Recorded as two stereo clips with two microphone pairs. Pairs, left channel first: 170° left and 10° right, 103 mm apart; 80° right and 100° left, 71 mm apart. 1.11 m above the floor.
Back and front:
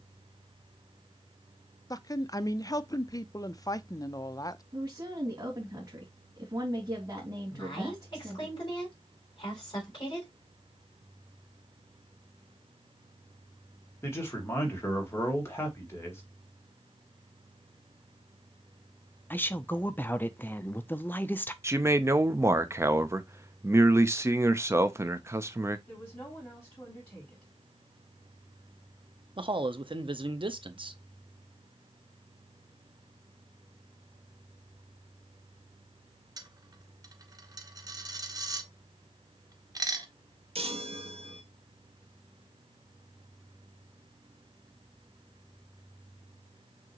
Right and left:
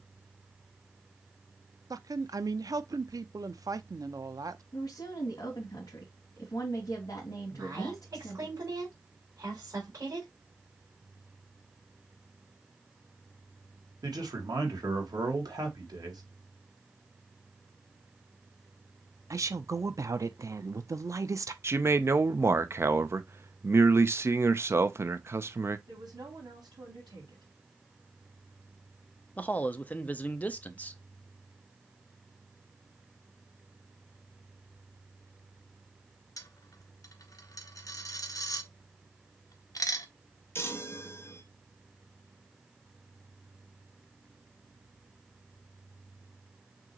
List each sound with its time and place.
1.9 s a woman speaking: 120° left, 0.5 m
4.7 s a woman speaking: 60° right, 1.9 m
7.5 s a woman speaking: 130° left, 3.5 m
14.0 s a man speaking: 110° left, 1.9 m
19.3 s a woman speaking: 110° left, 0.6 m
21.6 s a man speaking: 55° left, 0.6 m
25.9 s a woman speaking: 105° left, 3.5 m
29.4 s a man speaking: 20° right, 0.7 m
36.4 s a dropped coin: 60° right, 0.7 m
40.5 s a chime: 25° right, 0.8 m